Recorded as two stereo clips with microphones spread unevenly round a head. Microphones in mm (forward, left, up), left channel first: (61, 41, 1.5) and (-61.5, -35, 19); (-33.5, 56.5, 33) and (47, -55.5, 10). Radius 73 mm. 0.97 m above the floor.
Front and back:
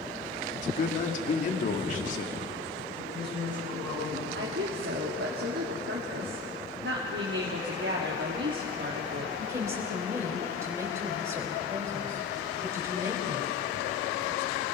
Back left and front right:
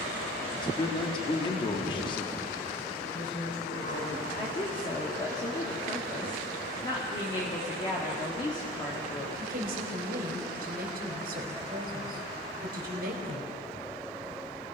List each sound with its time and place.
0.6 s a man speaking: 65° left, 1.7 m
3.0 s a man speaking: 95° left, 10 m
4.3 s a woman speaking: 170° right, 2.0 m
9.4 s a woman speaking: 75° right, 3.5 m